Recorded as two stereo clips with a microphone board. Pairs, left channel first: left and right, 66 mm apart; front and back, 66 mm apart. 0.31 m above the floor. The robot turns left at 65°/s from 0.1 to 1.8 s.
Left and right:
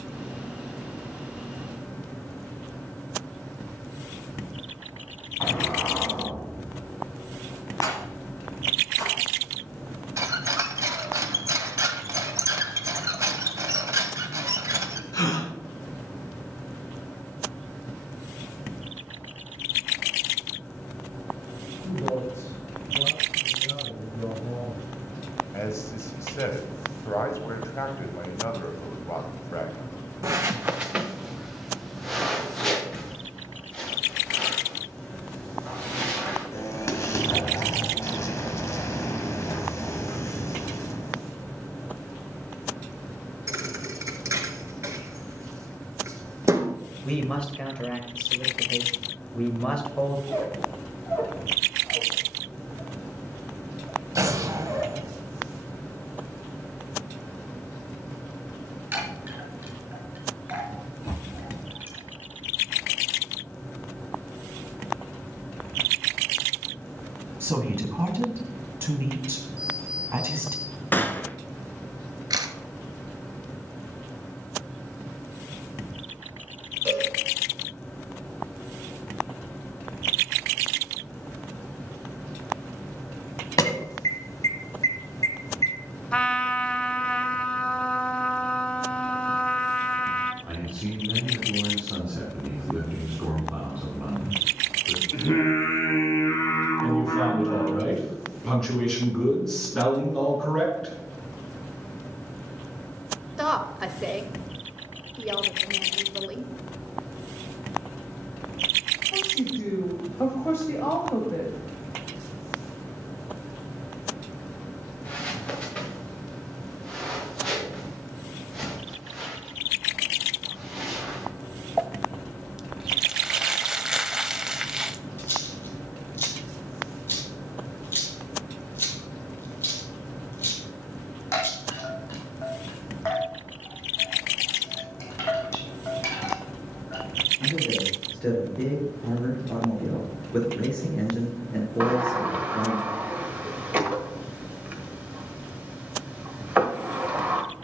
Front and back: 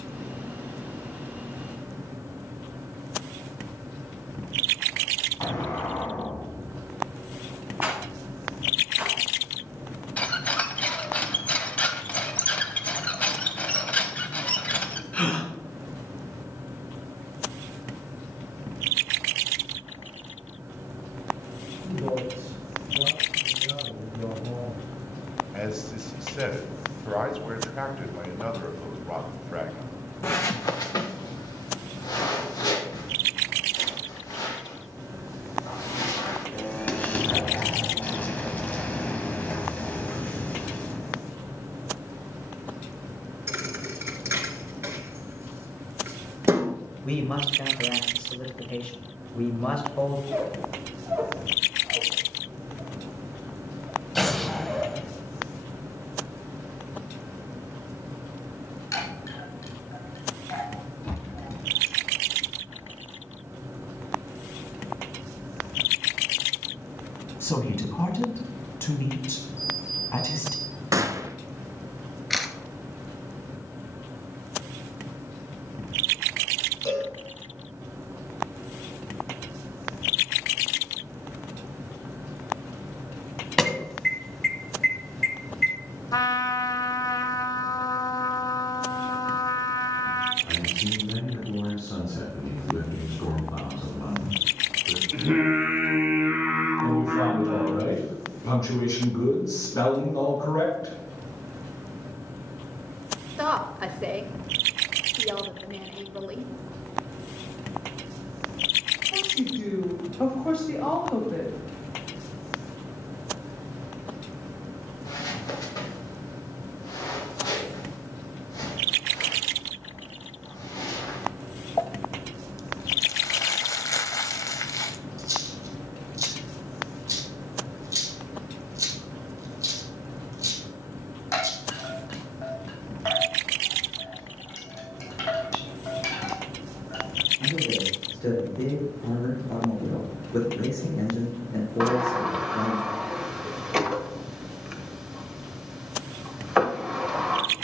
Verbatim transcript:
As is said, her eyes were attracted by another of those rotten fragments. We must counteract the solidification. We must hold. So he departed to meet at his tea. I had seen many a glorious sunset beneath lifting storm clouds of abundance, but and you found it all right? Punctuation good? Spelling all correct? Stop, I say, yelled at the man angrily. Of course you do. Of course we all hope it. Under this stood a big armored automobile with a racing engine and four running.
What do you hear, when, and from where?
5.4 s an explosion: 20° left, 2.5 m
7.8 s a rattle: 115° left, 3.5 m
10.2 s a squeak: 65° right, 0.8 m
15.1 s a gasp: 65° left, 1.6 m
21.8 s a man speaking: 130° left, 3.5 m
25.5 s a man speaking: 100° left, 1.3 m
30.2 s footsteps: 50° right, 1.0 m; by 36.4 s 15° left, 7.5 m
36.5 s an explosion: 60° left, 1.5 m
43.5 s a thud: 130° right, 1.1 m
47.0 s a man speaking: 40° left, 1.5 m
50.3 s a squeak: 135° left, 3 m
54.1 s an explosion: 85° right, 0.9 m
58.9 s a chime: 30° right, 3 m
61.0 s a cupboard door: 65° left, 6 m
67.4 s a woman speaking: 45° right, 2.5 m
69.6 s an alarm clock: 45° left, 4.5 m
70.9 s a gunshot: 150° left, 0.7 m
72.3 s a camera shutter: 90° right, 1.1 m
76.8 s a cowbell: 30° right, 3.5 m
83.6 s an alarm: 80° left, 1.3 m
86.1 s a trumpet: 15° left, 0.6 m
90.4 s a man speaking: 20° right, 3 m
95.1 s singing: 110° left, 2.5 m
96.8 s a man speaking: 5° left, 4.5 m
103.4 s a woman speaking: 155° right, 1.0 m
109.1 s a woman speaking: 60° left, 1.5 m
115.0 s footsteps: 20° left, 3 m; by 121.3 s straight ahead, 6.5 m
121.8 s crumpling: 10° right, 0.5 m
125.2 s a dropped coin: 145° left, 1.7 m
131.3 s a chime: 40° left, 3 m
137.4 s a man speaking: 15° left, 5 m
141.8 s a sliding door: 110° right, 1.3 m